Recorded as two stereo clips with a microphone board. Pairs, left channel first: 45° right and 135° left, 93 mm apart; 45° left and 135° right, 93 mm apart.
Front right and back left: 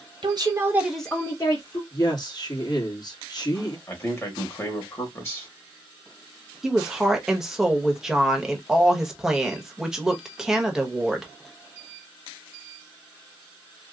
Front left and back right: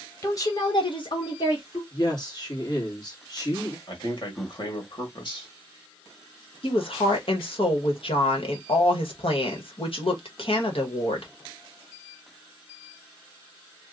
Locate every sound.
0.2 s a woman speaking: 105° left, 1.3 m; by 1.8 s straight ahead, 1.7 m
1.9 s a woman speaking: straight ahead, 1.4 m
3.9 s a man speaking: 15° left, 1.6 m
6.6 s a woman speaking: 50° left, 1.0 m